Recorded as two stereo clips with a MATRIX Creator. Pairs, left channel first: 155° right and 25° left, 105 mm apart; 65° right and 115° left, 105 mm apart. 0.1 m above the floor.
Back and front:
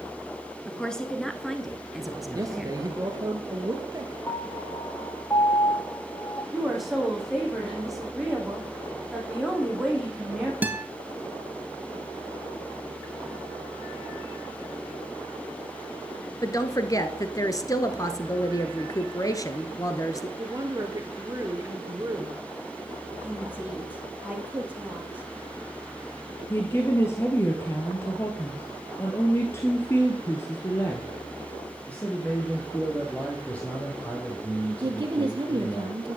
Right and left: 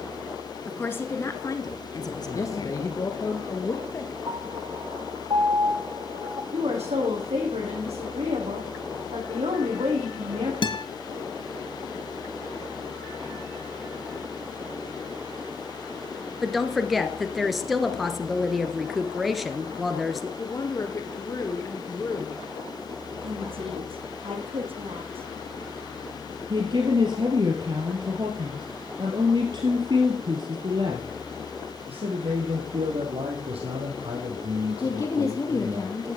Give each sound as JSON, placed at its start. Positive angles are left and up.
{"t": 0.7, "sound": "a woman speaking", "azimuth_deg": -95, "distance_m": 1.6}
{"t": 2.3, "sound": "a man speaking", "azimuth_deg": -20, "distance_m": 2.0}
{"t": 4.3, "sound": "a piano", "azimuth_deg": 145, "distance_m": 2.0}
{"t": 6.5, "sound": "a woman speaking", "azimuth_deg": 110, "distance_m": 5.5}
{"t": 10.6, "sound": "a guitar", "azimuth_deg": -50, "distance_m": 1.0}
{"t": 16.4, "sound": "a woman speaking", "azimuth_deg": -160, "distance_m": 1.5}
{"t": 20.4, "sound": "a woman speaking", "azimuth_deg": -25, "distance_m": 1.8}
{"t": 23.2, "sound": "a woman speaking", "azimuth_deg": 100, "distance_m": 3.0}
{"t": 26.5, "sound": "a woman speaking", "azimuth_deg": 145, "distance_m": 2.0}
{"t": 31.9, "sound": "a man speaking", "azimuth_deg": 125, "distance_m": 3.0}
{"t": 34.8, "sound": "a woman speaking", "azimuth_deg": -15, "distance_m": 2.0}